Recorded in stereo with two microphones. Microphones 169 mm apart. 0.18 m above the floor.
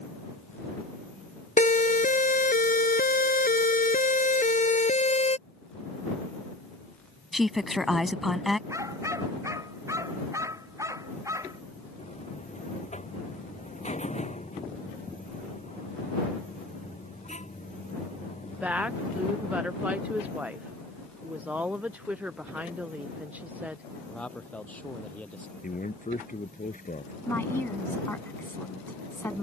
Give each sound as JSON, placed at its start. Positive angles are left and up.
{"t": 1.6, "sound": "a siren", "side_deg": 50}
{"t": 7.3, "sound": "a woman speaking", "side_deg": 0}
{"t": 8.7, "sound": "a dog barking", "side_deg": -20}
{"t": 12.0, "sound": "a buzzer", "side_deg": 45}
{"t": 18.6, "sound": "a woman speaking", "side_deg": -10}
{"t": 24.1, "sound": "a man speaking", "side_deg": 10}
{"t": 25.6, "sound": "a man speaking", "side_deg": 55}
{"t": 27.3, "sound": "a woman speaking", "side_deg": 15}